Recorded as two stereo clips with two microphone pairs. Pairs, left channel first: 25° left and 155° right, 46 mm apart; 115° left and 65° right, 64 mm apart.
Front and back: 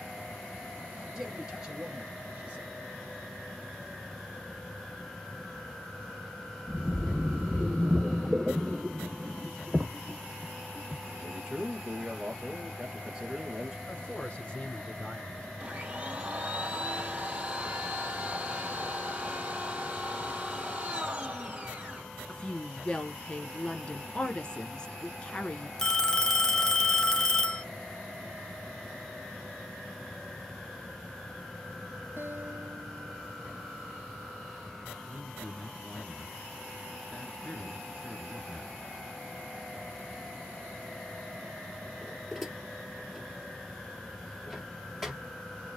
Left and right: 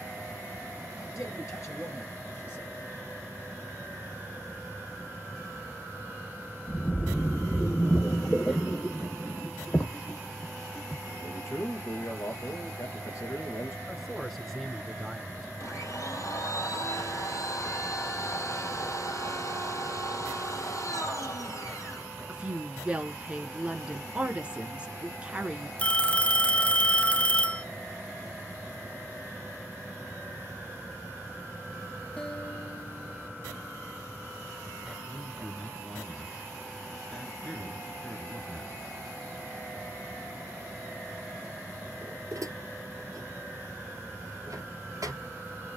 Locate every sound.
1.0 s a man speaking: 130° left, 3 m; by 2.7 s 150° left, 2 m
6.7 s a splash: 145° left, 0.7 m
11.1 s a man speaking: 135° left, 2 m
13.9 s a man speaking: 25° left, 1.2 m
15.6 s a blender: 145° left, 1.8 m
22.3 s a woman speaking: 15° right, 1.1 m
25.8 s a phone ringing: 85° left, 0.8 m
32.2 s a guitar: 175° left, 1.4 m
35.1 s a man speaking: 70° left, 1.8 m
42.0 s dishes clattering: 55° right, 1.9 m